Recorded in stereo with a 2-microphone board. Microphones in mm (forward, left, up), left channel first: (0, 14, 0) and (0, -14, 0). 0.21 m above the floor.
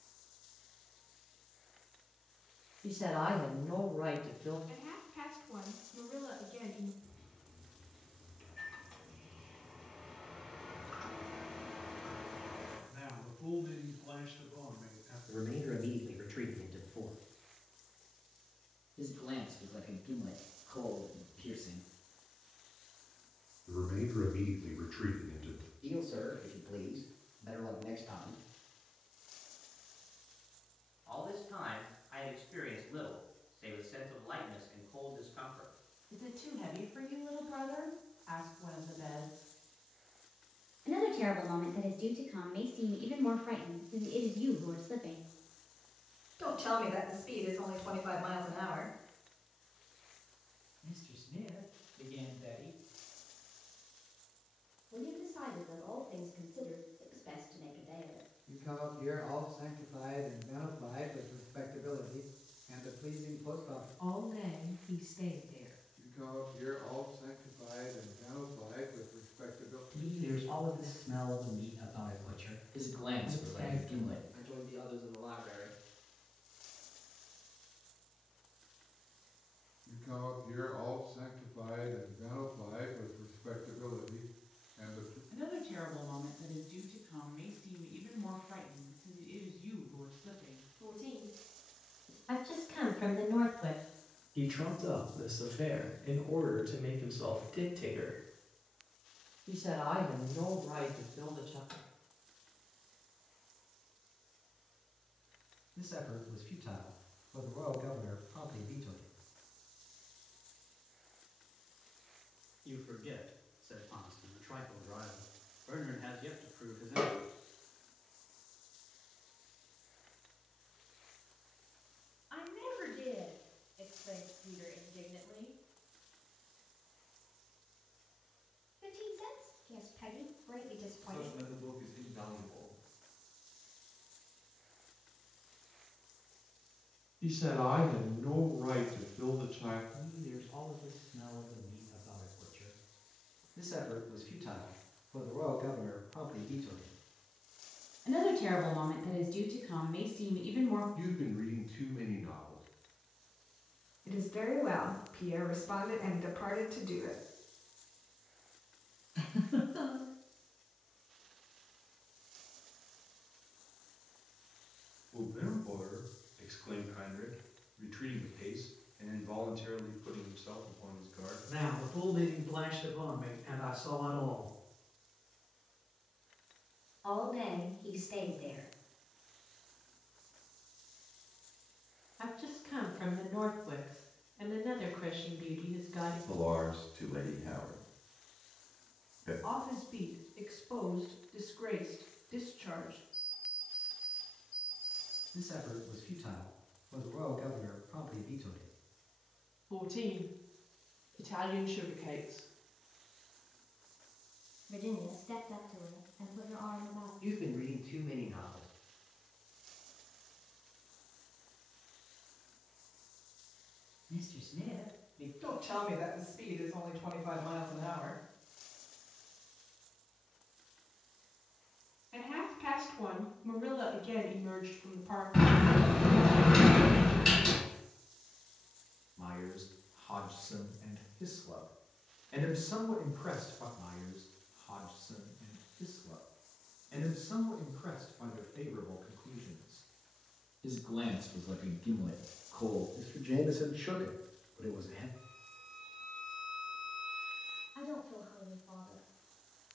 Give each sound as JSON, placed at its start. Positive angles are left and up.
{"t": 2.8, "sound": "a man speaking", "side_deg": -20, "distance_m": 2.0}
{"t": 4.7, "sound": "a woman speaking", "side_deg": -20, "distance_m": 1.9}
{"t": 7.0, "sound": "a microwave", "side_deg": -10, "distance_m": 1.5}
{"t": 12.9, "sound": "a man speaking", "side_deg": 0, "distance_m": 1.4}
{"t": 15.3, "sound": "a man speaking", "side_deg": -20, "distance_m": 1.0}
{"t": 19.0, "sound": "a man speaking", "side_deg": 20, "distance_m": 1.5}
{"t": 23.7, "sound": "a man speaking", "side_deg": -10, "distance_m": 1.8}
{"t": 25.8, "sound": "a man speaking", "side_deg": -30, "distance_m": 1.5}
{"t": 31.1, "sound": "a man speaking", "side_deg": -10, "distance_m": 2.0}
{"t": 36.1, "sound": "a woman speaking", "side_deg": -10, "distance_m": 1.3}
{"t": 40.9, "sound": "a woman speaking", "side_deg": -35, "distance_m": 1.9}
{"t": 46.4, "sound": "a woman speaking", "side_deg": -20, "distance_m": 1.4}
{"t": 50.8, "sound": "a man speaking", "side_deg": -10, "distance_m": 1.4}
{"t": 54.9, "sound": "a woman speaking", "side_deg": -35, "distance_m": 1.7}
{"t": 58.5, "sound": "a man speaking", "side_deg": -25, "distance_m": 1.5}
{"t": 64.0, "sound": "a woman speaking", "side_deg": 5, "distance_m": 1.0}
{"t": 66.0, "sound": "a man speaking", "side_deg": -25, "distance_m": 1.4}
{"t": 69.9, "sound": "a man speaking", "side_deg": -20, "distance_m": 1.3}
{"t": 72.7, "sound": "a man speaking", "side_deg": -20, "distance_m": 1.2}
{"t": 74.3, "sound": "a man speaking", "side_deg": -20, "distance_m": 1.5}
{"t": 79.9, "sound": "a man speaking", "side_deg": 0, "distance_m": 1.7}
{"t": 85.3, "sound": "a woman speaking", "side_deg": -15, "distance_m": 2.0}
{"t": 90.8, "sound": "a woman speaking", "side_deg": 20, "distance_m": 1.7}
{"t": 92.3, "sound": "a woman speaking", "side_deg": 20, "distance_m": 1.2}
{"t": 94.3, "sound": "a man speaking", "side_deg": -30, "distance_m": 1.5}
{"t": 99.5, "sound": "a man speaking", "side_deg": -15, "distance_m": 1.0}
{"t": 101.7, "sound": "a microwave", "side_deg": 25, "distance_m": 1.0}
{"t": 105.8, "sound": "a man speaking", "side_deg": -15, "distance_m": 1.9}
{"t": 112.7, "sound": "a man speaking", "side_deg": -30, "distance_m": 1.0}
{"t": 117.0, "sound": "a snare drum", "side_deg": -40, "distance_m": 1.1}
{"t": 122.3, "sound": "a woman speaking", "side_deg": 10, "distance_m": 1.6}
{"t": 128.8, "sound": "a woman speaking", "side_deg": -15, "distance_m": 1.7}
{"t": 131.0, "sound": "a man speaking", "side_deg": 0, "distance_m": 1.6}
{"t": 137.2, "sound": "a man speaking", "side_deg": 0, "distance_m": 1.1}
{"t": 139.9, "sound": "a man speaking", "side_deg": 30, "distance_m": 1.4}
{"t": 143.6, "sound": "a man speaking", "side_deg": 5, "distance_m": 1.4}
{"t": 148.1, "sound": "a woman speaking", "side_deg": 30, "distance_m": 1.2}
{"t": 150.9, "sound": "a man speaking", "side_deg": -20, "distance_m": 1.7}
{"t": 154.1, "sound": "a woman speaking", "side_deg": 35, "distance_m": 1.2}
{"t": 159.2, "sound": "a giggle", "side_deg": 5, "distance_m": 1.5}
{"t": 165.1, "sound": "a man speaking", "side_deg": -5, "distance_m": 1.0}
{"t": 171.5, "sound": "a man speaking", "side_deg": -40, "distance_m": 1.2}
{"t": 177.0, "sound": "a woman speaking", "side_deg": 20, "distance_m": 1.0}
{"t": 182.2, "sound": "a woman speaking", "side_deg": -30, "distance_m": 1.2}
{"t": 186.3, "sound": "a man speaking", "side_deg": 15, "distance_m": 1.1}
{"t": 189.4, "sound": "a woman speaking", "side_deg": -35, "distance_m": 1.7}
{"t": 193.1, "sound": "an alarm clock", "side_deg": -10, "distance_m": 1.4}
{"t": 195.3, "sound": "a man speaking", "side_deg": -30, "distance_m": 1.5}
{"t": 199.7, "sound": "a woman speaking", "side_deg": 5, "distance_m": 1.3}
{"t": 204.7, "sound": "a woman speaking", "side_deg": -5, "distance_m": 1.8}
{"t": 207.2, "sound": "a man speaking", "side_deg": -10, "distance_m": 1.5}
{"t": 214.1, "sound": "a man speaking", "side_deg": -5, "distance_m": 1.7}
{"t": 215.4, "sound": "a woman speaking", "side_deg": -35, "distance_m": 1.9}
{"t": 222.1, "sound": "a woman speaking", "side_deg": -25, "distance_m": 1.7}
{"t": 225.3, "sound": "a sliding door", "side_deg": 5, "distance_m": 1.0}
{"t": 229.2, "sound": "a man speaking", "side_deg": -5, "distance_m": 1.0}
{"t": 233.8, "sound": "a man speaking", "side_deg": 5, "distance_m": 1.3}
{"t": 240.6, "sound": "a man speaking", "side_deg": 5, "distance_m": 1.2}
{"t": 242.9, "sound": "a man speaking", "side_deg": -35, "distance_m": 2.0}
{"t": 245.2, "sound": "a violin", "side_deg": -10, "distance_m": 1.5}
{"t": 247.8, "sound": "a woman speaking", "side_deg": 15, "distance_m": 1.6}